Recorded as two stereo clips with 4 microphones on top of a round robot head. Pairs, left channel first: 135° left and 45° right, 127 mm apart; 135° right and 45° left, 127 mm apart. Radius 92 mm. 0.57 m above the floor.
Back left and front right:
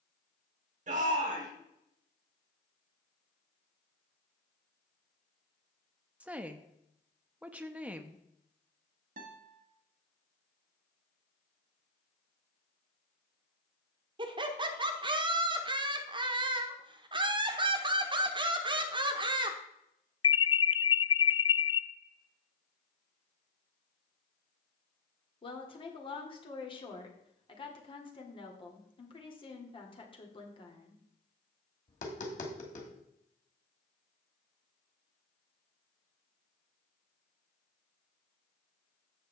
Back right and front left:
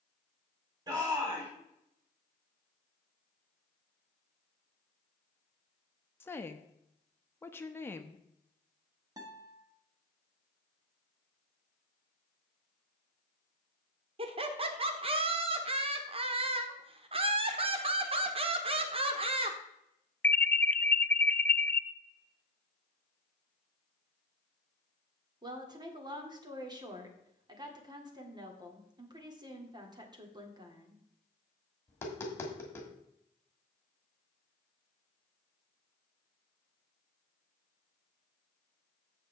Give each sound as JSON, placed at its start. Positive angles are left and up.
{"t": 0.9, "sound": "a shout", "azimuth_deg": -20, "distance_m": 4.0}
{"t": 6.2, "sound": "a woman speaking", "azimuth_deg": -105, "distance_m": 0.8}
{"t": 9.2, "sound": "a guitar", "azimuth_deg": -20, "distance_m": 1.4}
{"t": 14.2, "sound": "laughter", "azimuth_deg": 5, "distance_m": 1.3}
{"t": 20.2, "sound": "an alarm", "azimuth_deg": 155, "distance_m": 0.5}
{"t": 25.4, "sound": "a woman speaking", "azimuth_deg": 95, "distance_m": 2.0}
{"t": 31.9, "sound": "tapping", "azimuth_deg": 150, "distance_m": 2.5}